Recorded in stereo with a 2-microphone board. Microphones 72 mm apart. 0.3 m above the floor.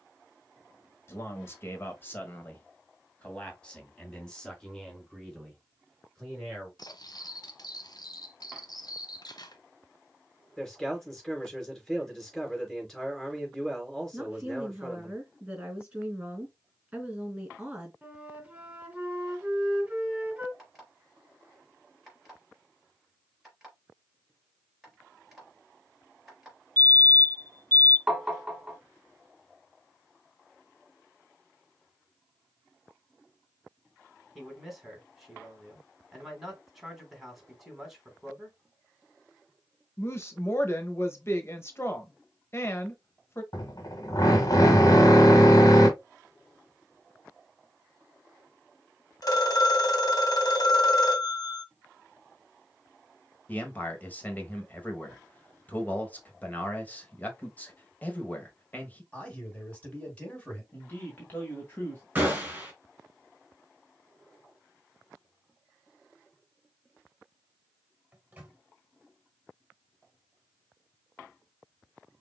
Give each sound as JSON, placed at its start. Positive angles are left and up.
{"t": 1.1, "sound": "a man speaking", "side_deg": 35, "distance_m": 1.3}
{"t": 6.8, "sound": "cutlery clinking", "side_deg": 60, "distance_m": 1.0}
{"t": 10.6, "sound": "a man speaking", "side_deg": 5, "distance_m": 3.5}
{"t": 14.1, "sound": "a woman speaking", "side_deg": -15, "distance_m": 3.5}
{"t": 18.0, "sound": "a flute", "side_deg": -15, "distance_m": 2.0}
{"t": 20.6, "sound": "an alarm clock", "side_deg": -5, "distance_m": 3.5}
{"t": 26.8, "sound": "a fire alarm", "side_deg": 20, "distance_m": 2.5}
{"t": 28.1, "sound": "tapping", "side_deg": -15, "distance_m": 1.2}
{"t": 34.4, "sound": "a man speaking", "side_deg": -5, "distance_m": 2.5}
{"t": 40.0, "sound": "a woman speaking", "side_deg": 35, "distance_m": 1.1}
{"t": 43.5, "sound": "a drill", "side_deg": 50, "distance_m": 1.7}
{"t": 49.2, "sound": "a phone ringing", "side_deg": 55, "distance_m": 1.6}
{"t": 53.5, "sound": "a man speaking", "side_deg": 25, "distance_m": 1.3}
{"t": 59.1, "sound": "a man speaking", "side_deg": 20, "distance_m": 3.0}
{"t": 60.7, "sound": "a man speaking", "side_deg": 25, "distance_m": 1.7}
{"t": 62.1, "sound": "a gunshot", "side_deg": -20, "distance_m": 2.5}
{"t": 68.1, "sound": "a microwave", "side_deg": -20, "distance_m": 1.4}